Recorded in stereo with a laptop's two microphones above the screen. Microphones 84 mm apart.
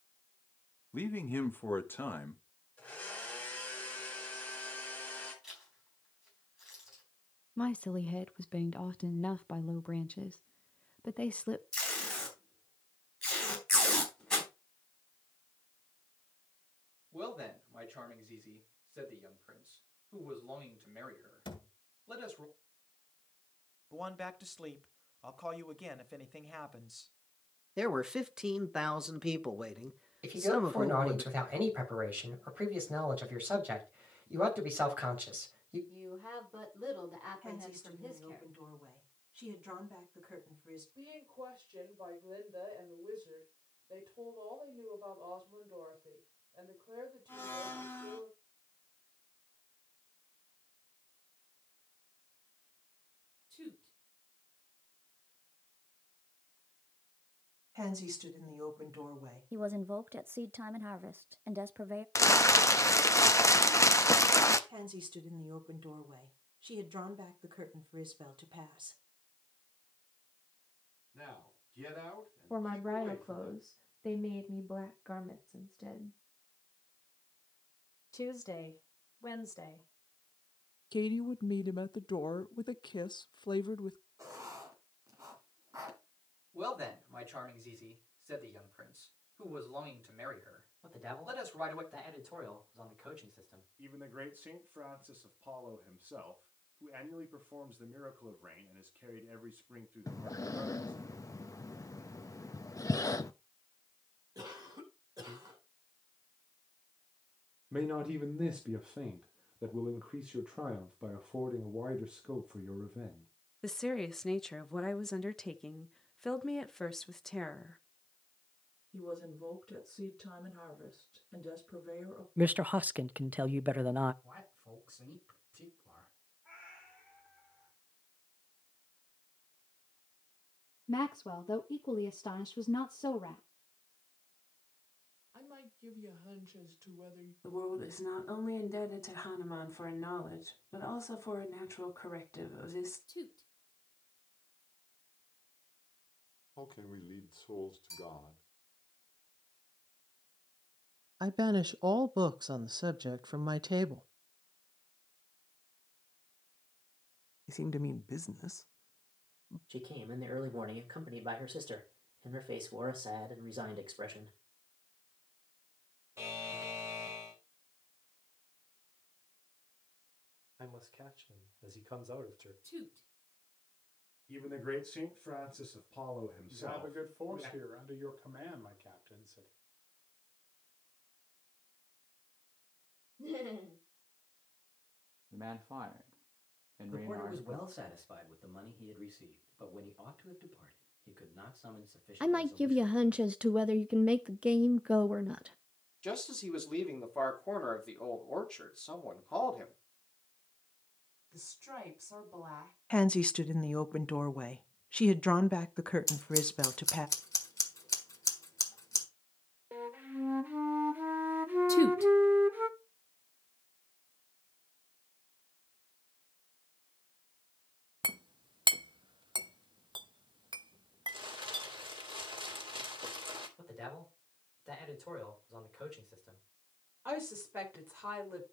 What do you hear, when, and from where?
0.9 s a man speaking: 25° left (ahead or behind), 1.0 m
2.8 s a blender: 15° left (ahead or behind), 4.5 m
5.4 s a zipper: 5° right (ahead or behind), 4 m
7.6 s a woman speaking: 15° left (ahead or behind), 0.6 m
11.7 s tape being pulled: 5° left (ahead or behind), 4 m
17.1 s a man speaking: 15° right (ahead or behind), 6 m
21.4 s a thud: 80° left, 1.8 m
23.9 s a man speaking: centre (ahead or behind), 1.4 m
27.8 s a man speaking: 5° right (ahead or behind), 0.7 m
30.2 s a man speaking: 20° right (ahead or behind), 4 m
35.9 s a woman speaking: 20° right (ahead or behind), 4 m
37.4 s a woman speaking: 15° right (ahead or behind), 6 m
41.0 s a woman speaking: 55° right (ahead or behind), 4 m
47.3 s a blender: 25° left (ahead or behind), 3.5 m
53.5 s a woman speaking: 5° left (ahead or behind), 4 m
57.8 s a woman speaking: 45° right (ahead or behind), 4 m
59.5 s a woman speaking: 25° right (ahead or behind), 0.6 m
62.1 s crumpling: 40° left (ahead or behind), 0.6 m
64.7 s a woman speaking: 80° right, 2.5 m
71.1 s a man speaking: 10° right (ahead or behind), 6.5 m
72.5 s a woman speaking: centre (ahead or behind), 1.1 m
78.1 s a woman speaking: 45° left (ahead or behind), 1.4 m
80.9 s a woman speaking: 65° left (ahead or behind), 0.5 m
84.2 s writing: 40° right (ahead or behind), 3 m
86.5 s a man speaking: 25° right (ahead or behind), 7 m
90.8 s a man speaking: 10° right (ahead or behind), 5 m
93.8 s a man speaking: 20° right (ahead or behind), 1.5 m
100.1 s breathing: 40° left (ahead or behind), 0.7 m
104.3 s a cough: 50° right (ahead or behind), 3.5 m
107.7 s a man speaking: 10° right (ahead or behind), 1.3 m
113.6 s a woman speaking: 5° left (ahead or behind), 0.8 m
118.9 s a woman speaking: centre (ahead or behind), 8 m
122.4 s a man speaking: 20° right (ahead or behind), 0.6 m
124.2 s a man speaking: 25° right (ahead or behind), 8.5 m
126.4 s a cat meowing: 10° right (ahead or behind), 8.5 m
130.9 s a woman speaking: 50° left (ahead or behind), 1.1 m
135.3 s a woman speaking: 35° right (ahead or behind), 3 m
137.4 s a woman speaking: 35° left (ahead or behind), 2.5 m
143.1 s a woman speaking: 55° left (ahead or behind), 1.8 m
146.6 s a man speaking: 75° left (ahead or behind), 1.8 m
147.9 s a bell: 40° right (ahead or behind), 5.5 m
151.2 s a woman speaking: 55° right (ahead or behind), 0.5 m
157.5 s a woman speaking: 40° left (ahead or behind), 0.5 m
159.7 s a man speaking: 85° right, 2.5 m
166.2 s a buzzer: 35° right (ahead or behind), 1.9 m
170.6 s a man speaking: 55° right (ahead or behind), 2.5 m
172.6 s a woman speaking: 30° right (ahead or behind), 7.5 m
174.3 s a man speaking: 10° left (ahead or behind), 6 m
176.5 s a man speaking: 40° right (ahead or behind), 4 m
183.2 s laughter: 35° right (ahead or behind), 3 m
185.3 s a man speaking: 40° right (ahead or behind), 1.1 m
186.9 s a man speaking: 25° right (ahead or behind), 5.5 m
192.2 s a woman speaking: 15° right (ahead or behind), 0.7 m
196.0 s a man speaking: 10° left (ahead or behind), 2 m
201.3 s a woman speaking: 30° right (ahead or behind), 7 m
202.9 s a woman speaking: 15° left (ahead or behind), 0.7 m
206.1 s scissors: 40° left (ahead or behind), 1.5 m
209.7 s a flute: 20° right (ahead or behind), 0.8 m
211.7 s a woman speaking: 40° left (ahead or behind), 0.7 m
218.0 s a clink: 70° right (ahead or behind), 0.5 m
221.1 s crumpling: 80° right, 2.5 m
223.6 s a man speaking: 5° right (ahead or behind), 4 m
227.1 s a woman speaking: 25° right (ahead or behind), 4 m